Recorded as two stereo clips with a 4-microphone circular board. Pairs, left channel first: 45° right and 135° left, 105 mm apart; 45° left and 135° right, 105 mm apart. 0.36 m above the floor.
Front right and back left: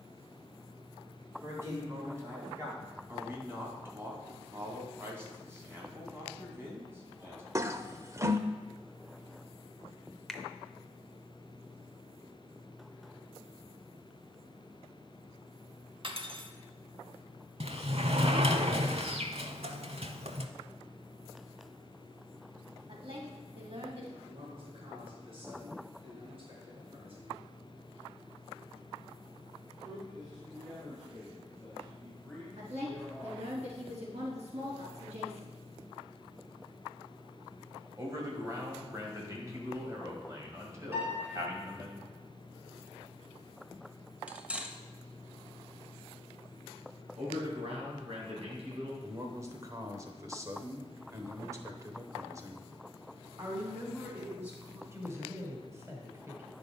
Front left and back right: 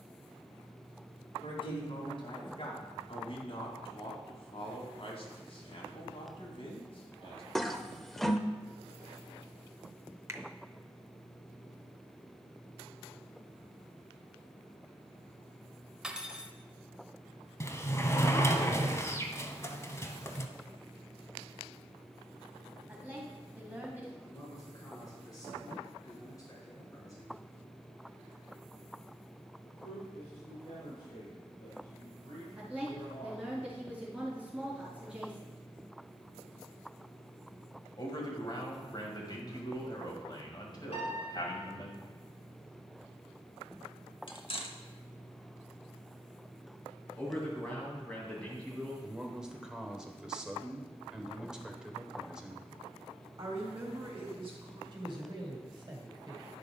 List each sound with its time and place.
1.4 s a man speaking: 75° left, 3 m
3.1 s a man speaking: 65° left, 2.5 m
7.5 s a toilet flushing: 130° left, 0.5 m
10.3 s a finger snap: 130° right, 0.6 m
16.0 s cutlery clinking: 145° left, 0.7 m
17.6 s a sliding door: 110° left, 0.7 m
22.9 s a woman speaking: 155° left, 3 m
24.2 s a man speaking: 100° left, 4 m
29.6 s a man speaking: 45° left, 2.5 m
32.6 s a woman speaking: 145° left, 3.5 m
38.0 s a man speaking: 80° left, 2 m
40.9 s a piano: 65° left, 2.5 m
44.3 s cutlery clinking: 60° left, 0.8 m
47.2 s a man speaking: 125° left, 3.5 m
49.0 s a man speaking: 150° left, 1.0 m
53.4 s a woman speaking: 170° right, 1.9 m
54.9 s a man speaking: 165° right, 1.8 m